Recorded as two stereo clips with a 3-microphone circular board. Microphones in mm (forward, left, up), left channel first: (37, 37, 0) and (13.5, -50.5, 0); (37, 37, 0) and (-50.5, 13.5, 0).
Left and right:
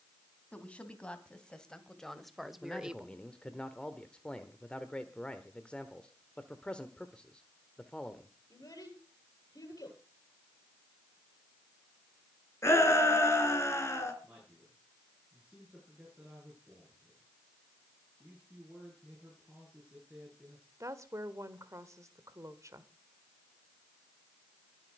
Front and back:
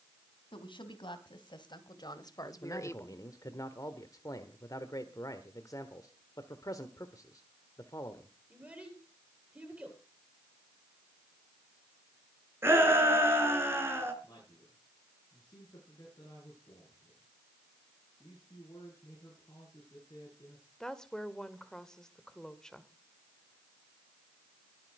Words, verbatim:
But we shall be glad to assist Uncle John as far as we are able. The magical meanings could not all be explained without a great variety of examples, but for present purposes, the following. You ready? Here we go. My dear, you seem to forget that I was born here. These few words made her pause as if they had been... That's where one crosses the cloaca.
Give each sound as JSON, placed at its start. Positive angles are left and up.
{"t": 0.5, "sound": "a woman speaking", "azimuth_deg": 0, "distance_m": 3.0}
{"t": 2.6, "sound": "a man speaking", "azimuth_deg": 0, "distance_m": 1.3}
{"t": 8.5, "sound": "a child speaking", "azimuth_deg": 125, "distance_m": 9.0}
{"t": 12.6, "sound": "a shout", "azimuth_deg": 135, "distance_m": 5.5}
{"t": 14.2, "sound": "a man speaking", "azimuth_deg": -30, "distance_m": 8.5}
{"t": 20.8, "sound": "a woman speaking", "azimuth_deg": -65, "distance_m": 1.5}